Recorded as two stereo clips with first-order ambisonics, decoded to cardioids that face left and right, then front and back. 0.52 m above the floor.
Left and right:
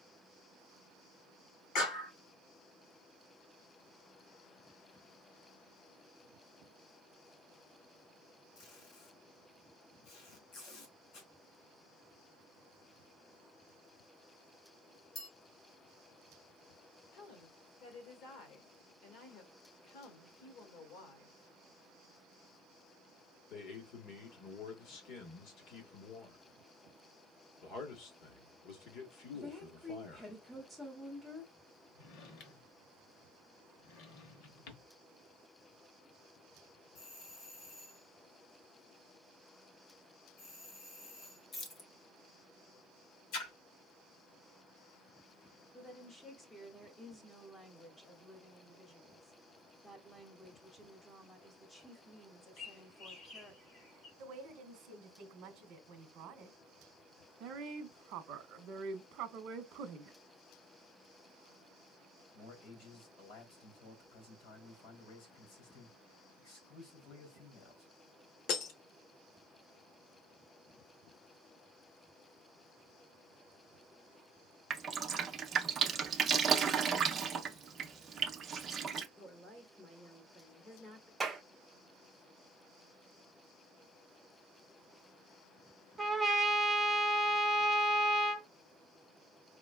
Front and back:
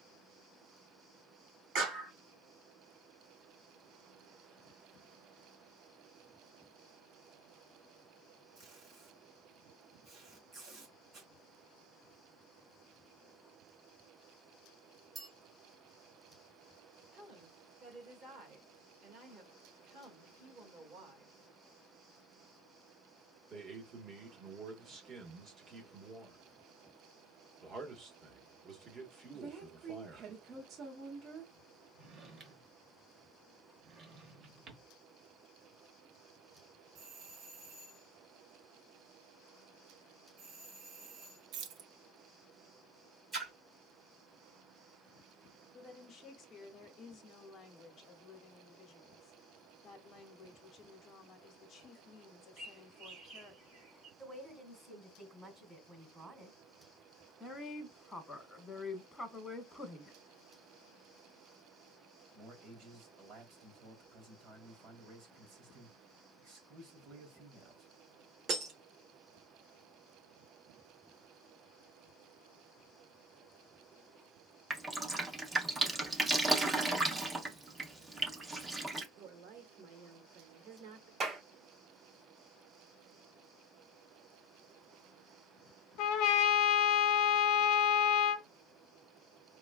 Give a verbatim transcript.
It is I, and I have come, he will know why. They ate the meat and wore the skins to keep them warm. The hardest thing was to get fuel for the green fire. Petticoats, I wonder? Shakespeare, there is no language of living individuals. That language which in the drama is the chief means of setting forth character. The waiter didn't seem to think much of it when he brought it. Very proper, very proper way of putting it. More ages elapsed until at the present time we find a race consisting exclusively of females.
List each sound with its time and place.
1.8 s a clap: 140° left, 4 m
8.6 s tape being pulled: 110° left, 3 m
15.2 s a bell: 130° left, 1.7 m
17.1 s a woman speaking: 120° left, 1.8 m
23.5 s a man speaking: 120° left, 1.4 m
29.3 s a woman speaking: 170° left, 0.8 m
31.9 s a drawer: 120° left, 1.0 m
37.0 s a doorbell: 145° left, 4 m
41.5 s keys jangling: 155° left, 0.9 m
43.3 s a splash: 110° left, 2.5 m
45.7 s a woman speaking: 25° left, 1.1 m
52.6 s a bird: 135° left, 2 m
54.2 s a woman speaking: 115° right, 1.4 m
57.4 s a woman speaking: 85° right, 1.0 m
62.3 s a man speaking: 125° left, 3 m
68.5 s breaking glass: 120° left, 0.9 m
74.7 s dripping: 115° right, 0.6 m
79.2 s a woman speaking: 170° left, 1.3 m
81.2 s a clap: 155° right, 1.2 m
86.0 s a trumpet: 10° right, 0.7 m